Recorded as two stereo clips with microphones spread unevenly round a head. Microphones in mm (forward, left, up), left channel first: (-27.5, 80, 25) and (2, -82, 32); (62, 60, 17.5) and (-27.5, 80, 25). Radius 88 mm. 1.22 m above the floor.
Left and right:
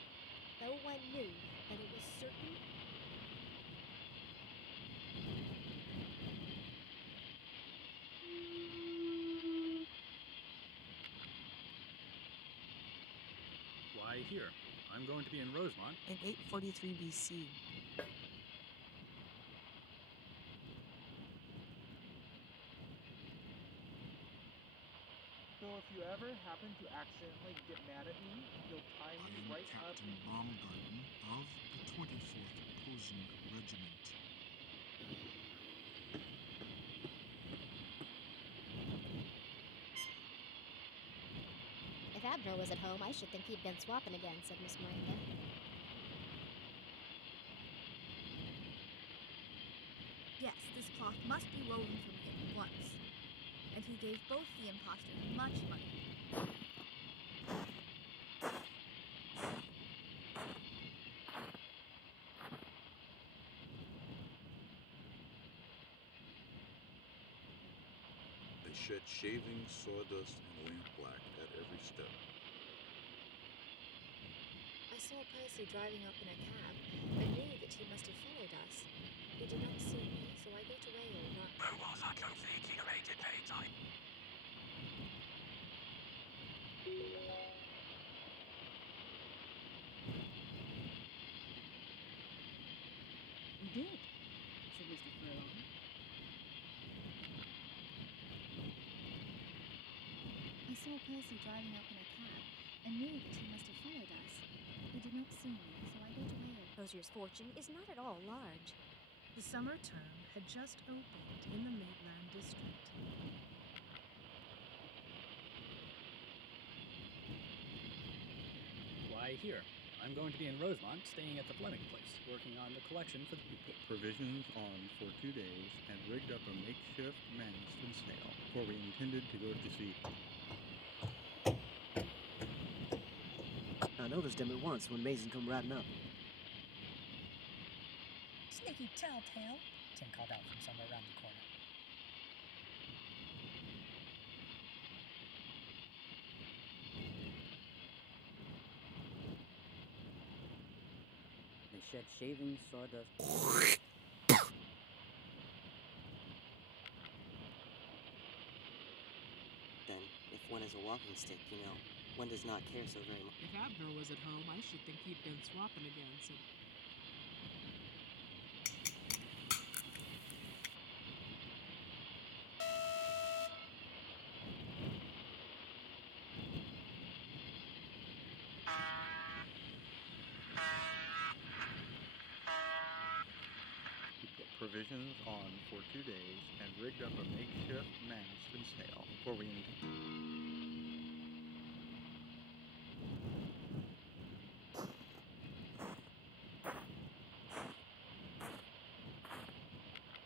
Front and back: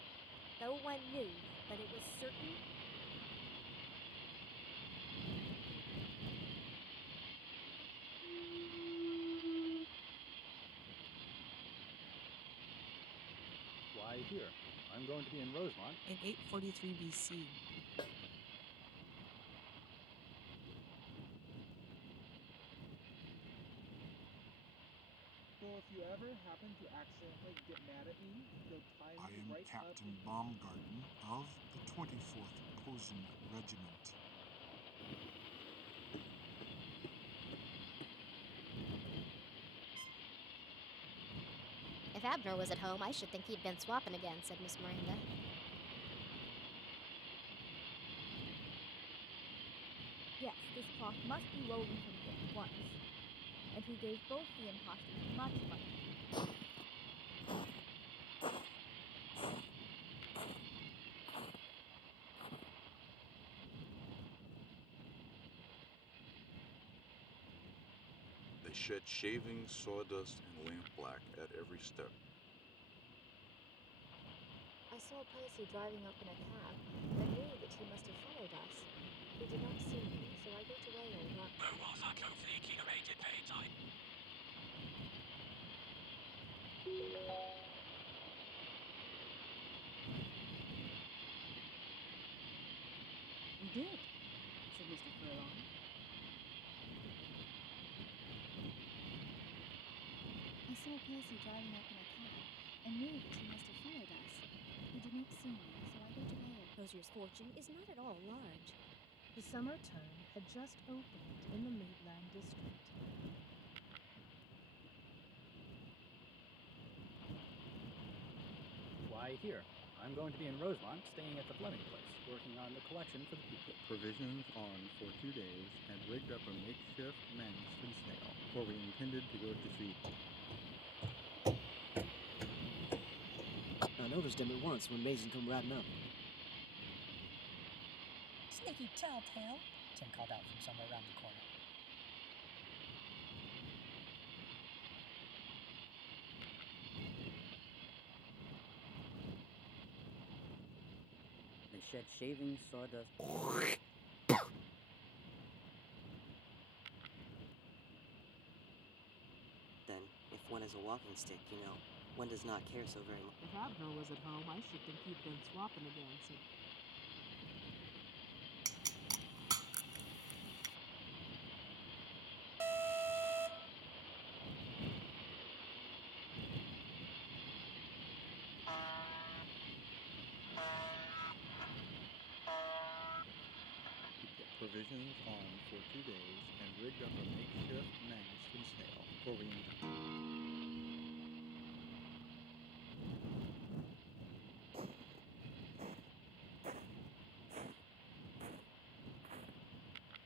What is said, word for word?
though one knew that it was certain. Why here? I'm going to be in Rosemont. In eight forty-three B C. So if you ever happen to accidentally get mad at me, you'll tie me I am right Captain up Baumgarten of the twenty-fourth Posen Regiment. If Abner was at home, I should think he'd been swapping again, said Miss Miranda. Yes, this cloth must be woven from him at once. And he gave both the impostors much money. They shed shavings, sawdust, and lampblack at every step. I saw Percy driving up in a cab. I knew that he must have followed us. He did not see me, so I got away all right. Who was that completely narrated paytime? We did, said Mister Furlong. I saw Percy driving up in a cab and knew that he must have followed us. He did not see me, so I got away. Hosier's fortune is not at all large. The summer term had just opened in the Maitland district. Why here? I'm going to be in Rosemont, staying at the Fleming place, working on the collection for the... We put provisions on for two days and rigged up a makeshift mast and sail, for we intended to go to sea. I noticed him at once when Mason come riding up. Sneaky telltale, Tim called out from somewhere around the corner. They shed shavings, sawdust. Then, if one is a walking stick, you know, one does not care so very much. If Abner was at home, I should think he'd been swapping again, so... Provisions on for two days and rigged up a makeshift mast and sail, for we need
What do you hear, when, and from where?
0.6 s a woman speaking: 55° left
8.2 s a clunk: 25° right
13.9 s a man speaking: 80° right
16.1 s a woman speaking: 170° left
18.0 s a snare drum: 20° left
25.6 s a woman speaking: 160° right
29.2 s a man speaking: 110° left
35.0 s running footsteps: 10° left; by 39.9 s 25° right
40.0 s a trumpet: 135° right
42.1 s a woman speaking: 75° left
50.4 s a woman speaking: 95° right
56.3 s footsteps: 20° left; by 62.8 s straight ahead
68.6 s a man speaking: 70° left
74.9 s a woman speaking: 120° right
81.6 s whispering: 170° left
86.8 s a ringtone: 70° left
93.6 s a woman speaking: 130° left
100.7 s a woman speaking: 35° right
106.8 s a woman speaking: 165° right
109.4 s a woman speaking: 75° right
119.1 s a man speaking: 115° right
123.5 s a man speaking: 70° right
130.0 s running footsteps: 160° right; by 133.9 s 30° left
134.0 s a man speaking: 5° right
138.5 s a man speaking: 145° left
151.7 s a man speaking: 35° left
153.2 s throat clearing: 90° right
159.9 s a man speaking: 155° left
163.4 s a woman speaking: 120° right
168.7 s a pop: 125° left
172.6 s an alarm: 105° left
178.7 s a buzzer: 80° right
184.2 s a man speaking: 165° right
189.8 s a guitar: 115° left
194.7 s footsteps: 145° right; by 199.6 s 170° right